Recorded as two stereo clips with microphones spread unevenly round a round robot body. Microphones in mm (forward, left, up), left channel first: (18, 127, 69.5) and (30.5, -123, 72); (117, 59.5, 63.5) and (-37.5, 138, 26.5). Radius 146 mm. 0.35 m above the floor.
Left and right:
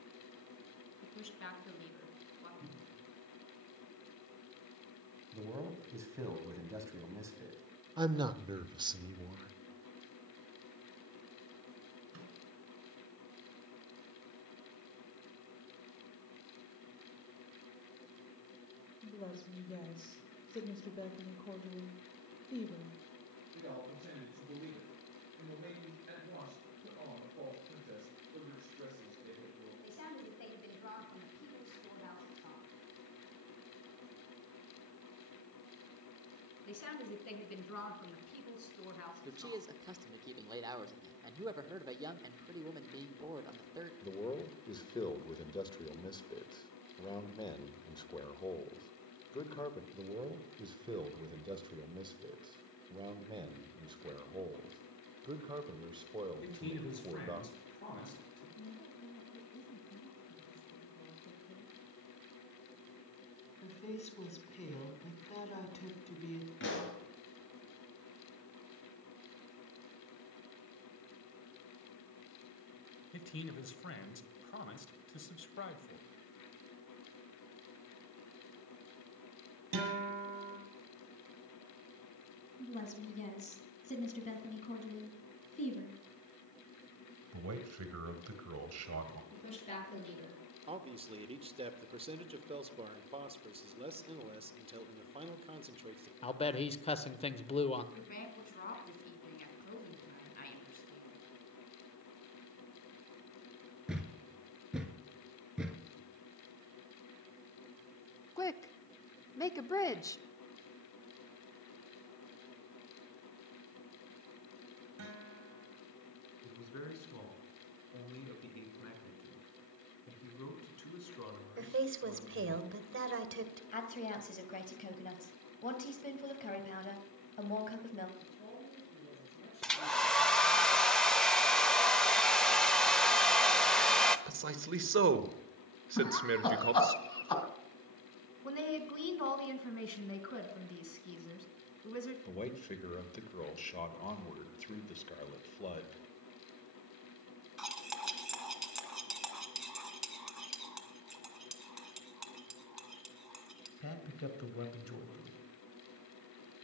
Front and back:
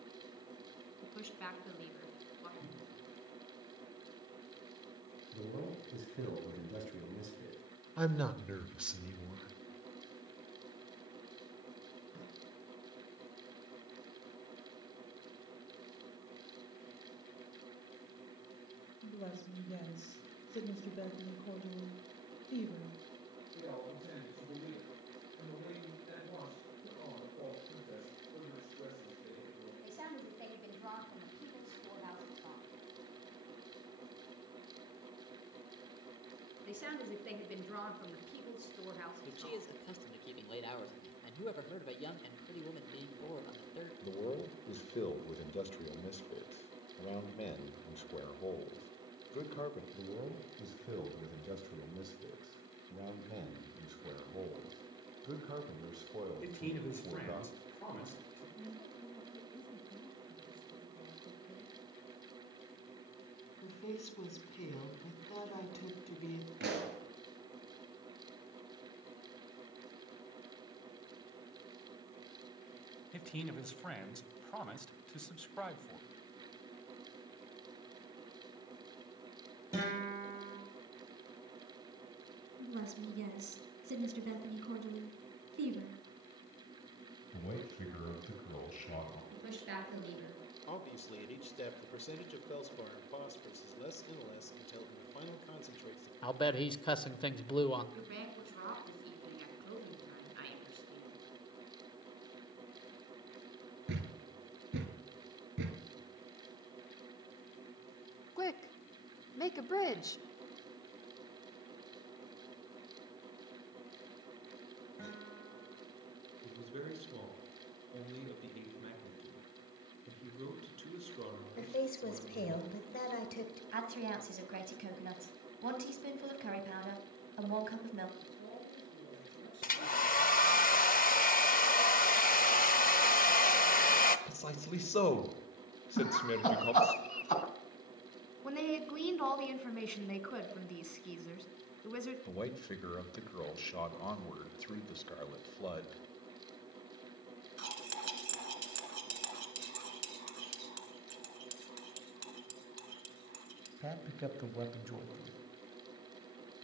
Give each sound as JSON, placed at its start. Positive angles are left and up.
{"t": 1.0, "sound": "a woman speaking", "azimuth_deg": 55, "distance_m": 3.5}
{"t": 2.6, "sound": "a cupboard door", "azimuth_deg": -170, "distance_m": 7.5}
{"t": 5.3, "sound": "a man speaking", "azimuth_deg": -165, "distance_m": 3.0}
{"t": 8.0, "sound": "a man speaking", "azimuth_deg": -145, "distance_m": 0.9}
{"t": 12.1, "sound": "a microwave", "azimuth_deg": -125, "distance_m": 5.0}
{"t": 19.0, "sound": "a woman speaking", "azimuth_deg": 30, "distance_m": 1.9}
{"t": 23.5, "sound": "a man speaking", "azimuth_deg": -145, "distance_m": 5.5}
{"t": 29.8, "sound": "a woman speaking", "azimuth_deg": 85, "distance_m": 3.0}
{"t": 36.6, "sound": "a woman speaking", "azimuth_deg": 75, "distance_m": 5.0}
{"t": 39.2, "sound": "a man speaking", "azimuth_deg": -45, "distance_m": 1.3}
{"t": 44.0, "sound": "a man speaking", "azimuth_deg": 25, "distance_m": 1.6}
{"t": 49.9, "sound": "a man speaking", "azimuth_deg": -155, "distance_m": 1.9}
{"t": 56.4, "sound": "a man speaking", "azimuth_deg": 50, "distance_m": 7.5}
{"t": 58.5, "sound": "a woman speaking", "azimuth_deg": 70, "distance_m": 10.0}
{"t": 63.6, "sound": "a woman speaking", "azimuth_deg": 30, "distance_m": 3.0}
{"t": 66.6, "sound": "a pop", "azimuth_deg": 140, "distance_m": 5.5}
{"t": 73.1, "sound": "a man speaking", "azimuth_deg": 65, "distance_m": 1.8}
{"t": 79.7, "sound": "a guitar", "azimuth_deg": -130, "distance_m": 7.5}
{"t": 82.6, "sound": "a woman speaking", "azimuth_deg": 155, "distance_m": 3.0}
{"t": 87.3, "sound": "a man speaking", "azimuth_deg": -85, "distance_m": 1.8}
{"t": 89.3, "sound": "a woman speaking", "azimuth_deg": 160, "distance_m": 8.0}
{"t": 90.7, "sound": "a man speaking", "azimuth_deg": -55, "distance_m": 1.4}
{"t": 96.2, "sound": "a man speaking", "azimuth_deg": 40, "distance_m": 1.3}
{"t": 98.0, "sound": "a woman speaking", "azimuth_deg": 150, "distance_m": 3.5}
{"t": 103.9, "sound": "a thud", "azimuth_deg": -175, "distance_m": 1.5}
{"t": 108.4, "sound": "a woman speaking", "azimuth_deg": 45, "distance_m": 0.8}
{"t": 115.0, "sound": "a guitar", "azimuth_deg": -125, "distance_m": 5.5}
{"t": 116.4, "sound": "a man speaking", "azimuth_deg": 100, "distance_m": 4.5}
{"t": 121.6, "sound": "a woman speaking", "azimuth_deg": -65, "distance_m": 1.6}
{"t": 123.7, "sound": "a woman speaking", "azimuth_deg": 150, "distance_m": 2.5}
{"t": 128.2, "sound": "a man speaking", "azimuth_deg": 160, "distance_m": 7.0}
{"t": 129.6, "sound": "a hair dryer", "azimuth_deg": 5, "distance_m": 1.1}
{"t": 134.3, "sound": "a man speaking", "azimuth_deg": -85, "distance_m": 1.2}
{"t": 136.0, "sound": "laughter", "azimuth_deg": 25, "distance_m": 3.5}
{"t": 138.4, "sound": "a woman speaking", "azimuth_deg": 60, "distance_m": 3.0}
{"t": 142.2, "sound": "a man speaking", "azimuth_deg": 45, "distance_m": 1.8}
{"t": 147.6, "sound": "cutlery clinking", "azimuth_deg": -175, "distance_m": 2.0}
{"t": 153.8, "sound": "a man speaking", "azimuth_deg": 85, "distance_m": 2.5}